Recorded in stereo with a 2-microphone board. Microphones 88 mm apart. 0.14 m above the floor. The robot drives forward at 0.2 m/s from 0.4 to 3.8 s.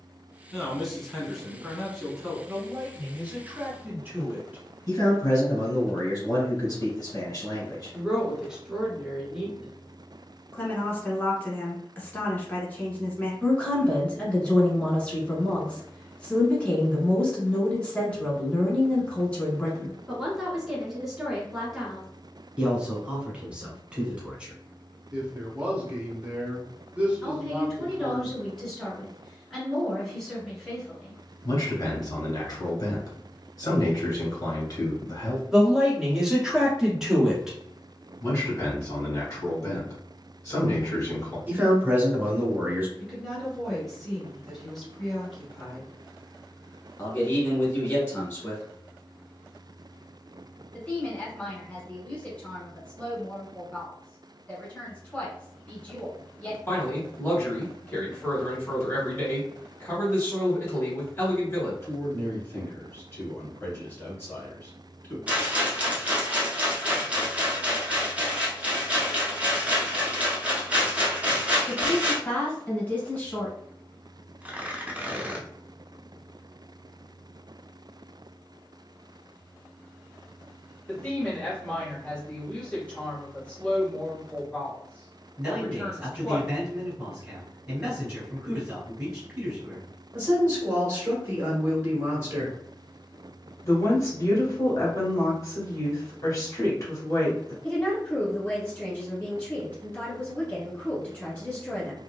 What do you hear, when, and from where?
0.5 s a man speaking: 5° left (ahead or behind), 1.4 m
2.5 s a man speaking: 20° right (ahead or behind), 1.9 m
4.9 s a man speaking: 45° left (ahead or behind), 1.9 m
7.9 s a woman speaking: 5° right (ahead or behind), 1.2 m
10.5 s a woman speaking: 20° left (ahead or behind), 1.2 m
13.4 s a woman speaking: 15° left (ahead or behind), 1.1 m
20.1 s a woman speaking: centre (ahead or behind), 1.5 m
22.6 s a man speaking: 15° right (ahead or behind), 1.3 m
25.1 s a man speaking: 15° right (ahead or behind), 1.2 m
27.2 s a woman speaking: 5° left (ahead or behind), 1.9 m
31.4 s a man speaking: 50° left (ahead or behind), 1.6 m
35.5 s a man speaking: 5° right (ahead or behind), 1.4 m
38.2 s a man speaking: 30° left (ahead or behind), 1.9 m
41.5 s a man speaking: 25° right (ahead or behind), 1.2 m
43.0 s a woman speaking: centre (ahead or behind), 1.9 m
47.0 s a man speaking: 30° left (ahead or behind), 1.3 m
50.7 s a woman speaking: 15° left (ahead or behind), 1.1 m
56.7 s a man speaking: 30° left (ahead or behind), 1.8 m
61.8 s a man speaking: 30° left (ahead or behind), 1.7 m
65.3 s a rattle: 15° right (ahead or behind), 1.0 m
71.7 s a woman speaking: 20° left (ahead or behind), 1.2 m
74.4 s tearing paper: 20° right (ahead or behind), 0.6 m
80.9 s a woman speaking: 20° left (ahead or behind), 1.9 m
85.4 s a man speaking: 10° right (ahead or behind), 1.9 m
90.1 s a man speaking: 25° right (ahead or behind), 1.3 m
93.6 s a woman speaking: 45° left (ahead or behind), 1.7 m
97.6 s a woman speaking: 25° left (ahead or behind), 1.4 m